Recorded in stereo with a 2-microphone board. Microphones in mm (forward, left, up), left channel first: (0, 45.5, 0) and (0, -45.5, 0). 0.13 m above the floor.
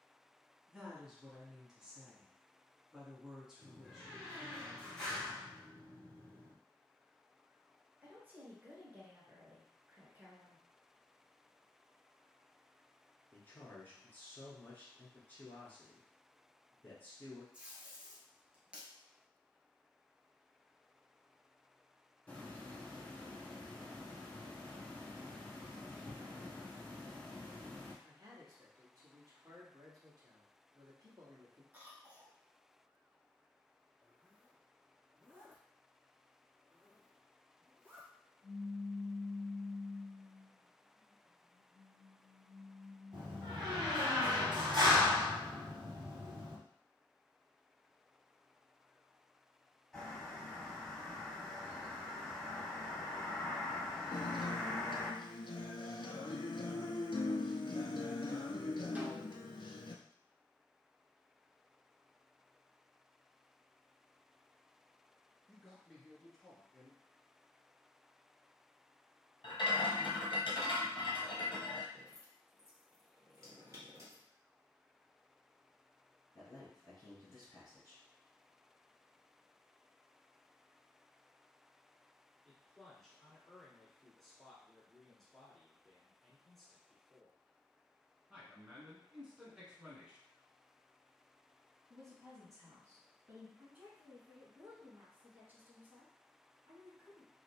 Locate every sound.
0.7 s a woman speaking: 5° right (ahead or behind), 1.3 m
3.6 s a door slam: 5° left (ahead or behind), 1.9 m
8.0 s a woman speaking: 20° right (ahead or behind), 1.5 m
13.3 s a man speaking: 20° left (ahead or behind), 1.5 m
17.5 s tape being pulled: 15° right (ahead or behind), 1.1 m
22.3 s a hiss: 15° left (ahead or behind), 1.5 m
28.0 s a man speaking: 50° right (ahead or behind), 1.6 m
31.7 s a cough: 20° right (ahead or behind), 1.7 m
34.0 s a zipper: 25° right (ahead or behind), 1.7 m
38.4 s a pop: 15° right (ahead or behind), 2.0 m
43.1 s a door slam: 55° right (ahead or behind), 1.9 m
49.9 s a bird: 5° left (ahead or behind), 1.5 m
54.1 s a guitar: 65° left (ahead or behind), 0.5 m
59.0 s a snare drum: 15° right (ahead or behind), 0.8 m
65.5 s a man speaking: 5° left (ahead or behind), 1.4 m
69.4 s a rattle: 65° left (ahead or behind), 1.0 m
71.9 s dripping: 40° right (ahead or behind), 1.7 m
76.3 s a man speaking: 35° left (ahead or behind), 1.8 m
82.5 s a man speaking: 5° left (ahead or behind), 1.5 m
88.3 s a man speaking: 10° right (ahead or behind), 1.2 m
91.9 s a woman speaking: 35° right (ahead or behind), 1.8 m
93.6 s a woman speaking: 20° right (ahead or behind), 1.3 m